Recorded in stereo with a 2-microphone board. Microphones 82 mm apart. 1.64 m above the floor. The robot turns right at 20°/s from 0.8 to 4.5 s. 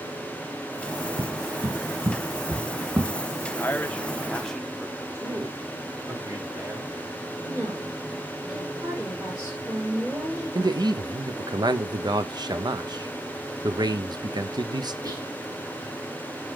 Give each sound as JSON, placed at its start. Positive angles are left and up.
{"t": 1.0, "sound": "footsteps", "side_deg": -60, "distance_m": 4.0}
{"t": 3.5, "sound": "a man speaking", "side_deg": 25, "distance_m": 1.1}
{"t": 5.2, "sound": "a man speaking", "side_deg": -30, "distance_m": 2.5}
{"t": 7.4, "sound": "a woman speaking", "side_deg": -15, "distance_m": 6.5}
{"t": 10.6, "sound": "a man speaking", "side_deg": -55, "distance_m": 0.9}
{"t": 15.0, "sound": "whispering", "side_deg": -50, "distance_m": 4.0}